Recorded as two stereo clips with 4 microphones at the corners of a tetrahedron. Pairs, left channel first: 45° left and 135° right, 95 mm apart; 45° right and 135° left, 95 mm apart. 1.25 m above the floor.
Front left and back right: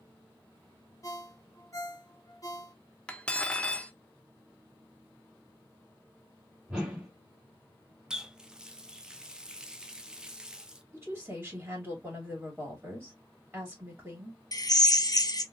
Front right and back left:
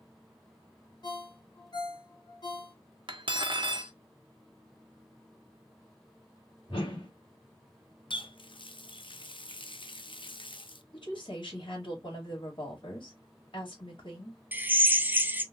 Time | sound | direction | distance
1.0 | a ringtone | 5° right | 1.0 m
3.1 | cutlery clinking | 120° left | 0.6 m
6.7 | a whoosh | 55° right | 1.9 m
8.1 | a running tap | 55° right | 0.5 m
10.9 | a woman speaking | 65° right | 2 m
14.5 | a drill | 70° left | 0.6 m